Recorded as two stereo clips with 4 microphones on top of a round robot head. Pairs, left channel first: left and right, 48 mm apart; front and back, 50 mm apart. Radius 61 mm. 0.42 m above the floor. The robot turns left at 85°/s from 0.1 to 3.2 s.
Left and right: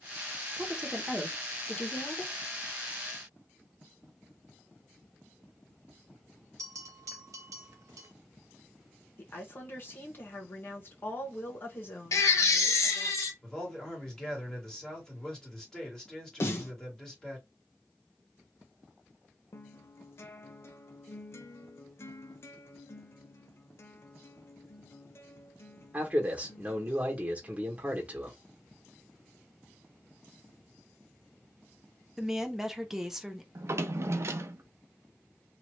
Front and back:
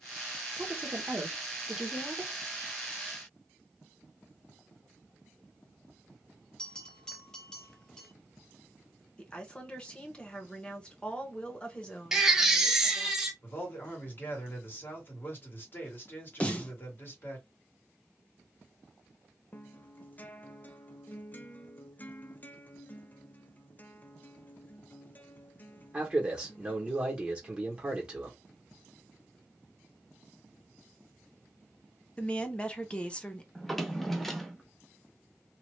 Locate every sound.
0.6 s a woman speaking: 140° right, 1.0 m; by 2.4 s 65° left, 1.0 m
6.6 s a bell: 80° right, 0.6 m
9.2 s a woman speaking: 65° left, 1.2 m
12.1 s a baby crying: 100° left, 0.9 m
13.4 s a man speaking: 20° left, 1.8 m
16.4 s a snare drum: 65° left, 0.8 m
19.5 s a guitar: 55° left, 0.5 m
25.9 s a man speaking: 125° right, 0.9 m
32.2 s a woman speaking: 15° right, 0.8 m
33.5 s a drawer: 85° right, 0.5 m